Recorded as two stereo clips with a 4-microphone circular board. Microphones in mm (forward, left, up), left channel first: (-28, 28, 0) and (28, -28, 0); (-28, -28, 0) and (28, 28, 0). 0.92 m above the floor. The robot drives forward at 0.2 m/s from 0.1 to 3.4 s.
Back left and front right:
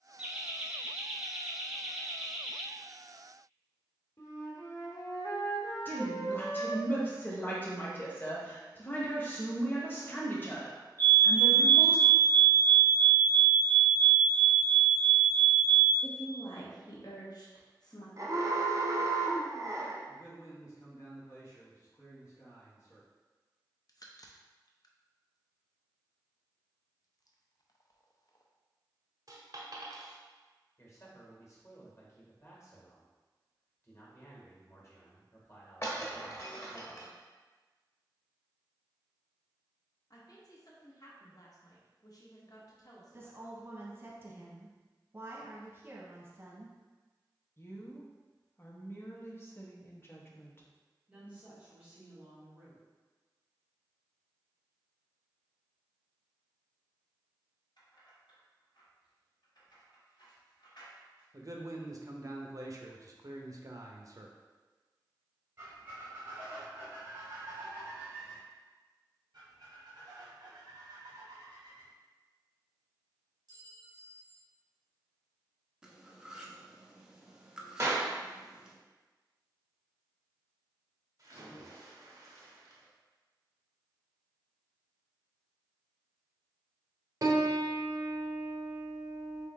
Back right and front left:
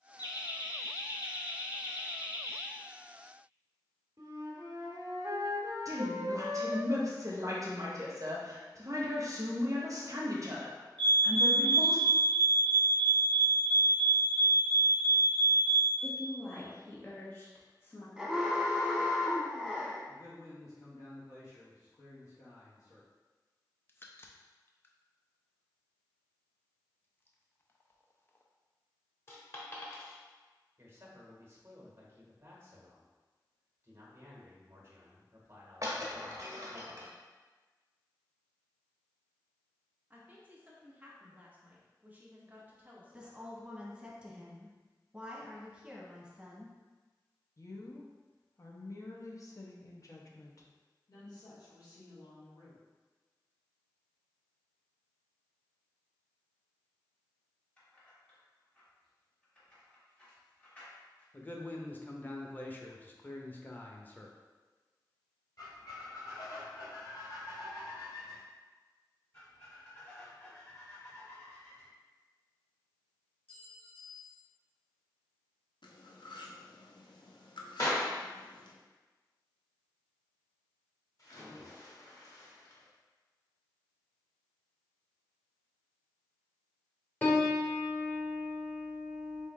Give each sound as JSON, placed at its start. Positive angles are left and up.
{"t": 0.2, "sound": "laughter", "azimuth_deg": -115, "distance_m": 1.0}
{"t": 4.2, "sound": "a flute", "azimuth_deg": 85, "distance_m": 1.0}
{"t": 5.8, "sound": "a woman speaking", "azimuth_deg": 75, "distance_m": 1.0}
{"t": 11.0, "sound": "a fire alarm", "azimuth_deg": 160, "distance_m": 1.3}
{"t": 16.0, "sound": "a woman speaking", "azimuth_deg": 165, "distance_m": 1.1}
{"t": 18.2, "sound": "an alarm", "azimuth_deg": -35, "distance_m": 0.9}
{"t": 20.1, "sound": "a man speaking", "azimuth_deg": -175, "distance_m": 0.9}
{"t": 23.9, "sound": "a crack", "azimuth_deg": 165, "distance_m": 0.5}
{"t": 29.3, "sound": "a dropped coin", "azimuth_deg": -80, "distance_m": 1.0}
{"t": 30.8, "sound": "a man speaking", "azimuth_deg": 95, "distance_m": 1.2}
{"t": 35.8, "sound": "breaking glass", "azimuth_deg": 85, "distance_m": 1.1}
{"t": 40.1, "sound": "a woman speaking", "azimuth_deg": 110, "distance_m": 0.9}
{"t": 43.1, "sound": "a woman speaking", "azimuth_deg": -20, "distance_m": 0.9}
{"t": 47.6, "sound": "a woman speaking", "azimuth_deg": -170, "distance_m": 0.8}
{"t": 51.1, "sound": "a woman speaking", "azimuth_deg": -115, "distance_m": 1.7}
{"t": 57.8, "sound": "keys jangling", "azimuth_deg": 155, "distance_m": 1.4}
{"t": 61.3, "sound": "a man speaking", "azimuth_deg": -75, "distance_m": 0.7}
{"t": 65.6, "sound": "a squeak", "azimuth_deg": -105, "distance_m": 1.8}
{"t": 69.3, "sound": "a squeak", "azimuth_deg": -75, "distance_m": 1.3}
{"t": 73.5, "sound": "a clink", "azimuth_deg": -75, "distance_m": 2.0}
{"t": 75.8, "sound": "cutlery clinking", "azimuth_deg": -125, "distance_m": 0.6}
{"t": 77.8, "sound": "a clap", "azimuth_deg": -95, "distance_m": 1.2}
{"t": 81.2, "sound": "a splash", "azimuth_deg": -90, "distance_m": 1.1}
{"t": 87.2, "sound": "a piano", "azimuth_deg": -75, "distance_m": 0.8}